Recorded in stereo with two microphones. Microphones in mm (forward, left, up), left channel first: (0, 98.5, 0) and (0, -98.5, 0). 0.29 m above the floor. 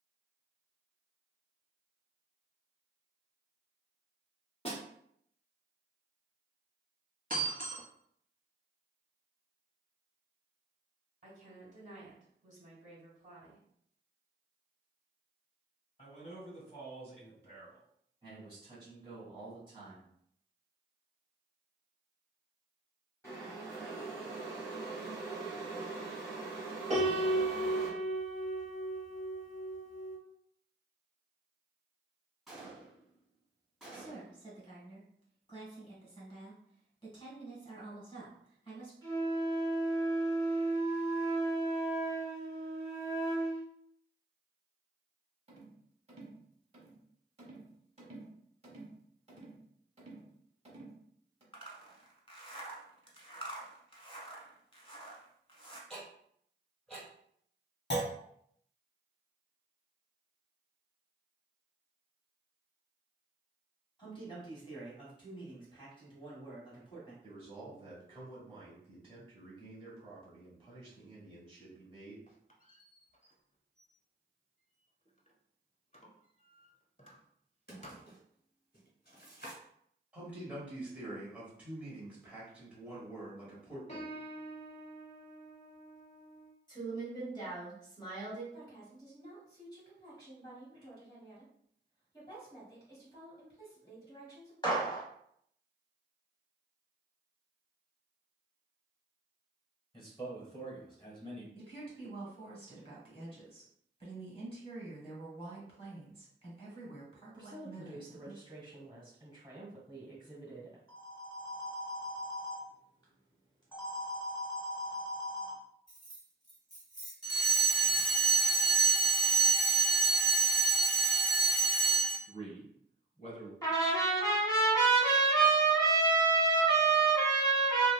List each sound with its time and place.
4.7 s a snare drum: 35° left (ahead or behind), 1.4 m
7.3 s breaking glass: 45° right (ahead or behind), 1.0 m
11.2 s a woman speaking: 40° right (ahead or behind), 1.9 m
16.0 s a man speaking: 30° left (ahead or behind), 2.0 m
18.2 s a man speaking: 25° right (ahead or behind), 1.5 m
23.2 s boiling: 15° left (ahead or behind), 1.9 m
26.9 s a piano: 35° right (ahead or behind), 1.1 m
32.5 s a gunshot: centre (ahead or behind), 1.7 m
33.9 s a woman speaking: 25° left (ahead or behind), 1.5 m
39.0 s a flute: 15° left (ahead or behind), 1.2 m
45.5 s a rattle: 30° right (ahead or behind), 0.8 m
51.5 s a zipper: 30° left (ahead or behind), 0.7 m
55.9 s ticking: centre (ahead or behind), 1.4 m
57.9 s a clunk: 60° left (ahead or behind), 0.6 m
64.0 s a man speaking: 25° left (ahead or behind), 1.5 m
67.2 s a man speaking: 25° right (ahead or behind), 1.5 m
72.3 s a squeak: 40° left (ahead or behind), 0.5 m
77.7 s a drawer: 50° left (ahead or behind), 1.5 m
80.1 s a man speaking: 5° right (ahead or behind), 1.2 m
83.9 s a piano: 35° left (ahead or behind), 0.9 m
86.7 s a woman speaking: 25° left (ahead or behind), 1.5 m
88.5 s a woman speaking: 20° left (ahead or behind), 1.9 m
94.6 s a gunshot: 20° left (ahead or behind), 1.1 m
99.9 s a man speaking: 25° left (ahead or behind), 1.0 m
101.5 s a woman speaking: 30° left (ahead or behind), 2.0 m
107.3 s a woman speaking: 25° right (ahead or behind), 1.7 m
110.9 s a phone ringing: 20° left (ahead or behind), 1.8 m
115.9 s keys jangling: 40° left (ahead or behind), 1.1 m
117.2 s a fire alarm: 20° right (ahead or behind), 1.9 m
122.3 s a man speaking: 35° left (ahead or behind), 1.2 m
123.6 s a trumpet: 20° left (ahead or behind), 0.9 m